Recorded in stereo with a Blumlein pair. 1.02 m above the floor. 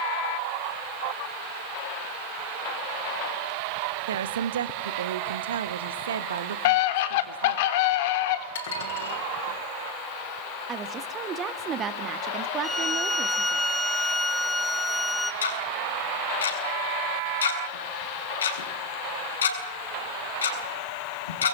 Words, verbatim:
There are some deaf people who can tell what is said by looking at the speaker's lips. I was just telling Jackson about the match against Blackburn Rovers, he said.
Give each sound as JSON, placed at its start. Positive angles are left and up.
{"t": 4.1, "sound": "a woman speaking", "azimuth_deg": -65, "distance_m": 1.4}
{"t": 6.7, "sound": "a scream", "azimuth_deg": 50, "distance_m": 4.0}
{"t": 8.6, "sound": "dishes clattering", "azimuth_deg": 65, "distance_m": 9.0}
{"t": 10.7, "sound": "a woman speaking", "azimuth_deg": -25, "distance_m": 1.8}
{"t": 12.6, "sound": "a violin", "azimuth_deg": 5, "distance_m": 2.5}
{"t": 15.4, "sound": "ticking", "azimuth_deg": 70, "distance_m": 8.0}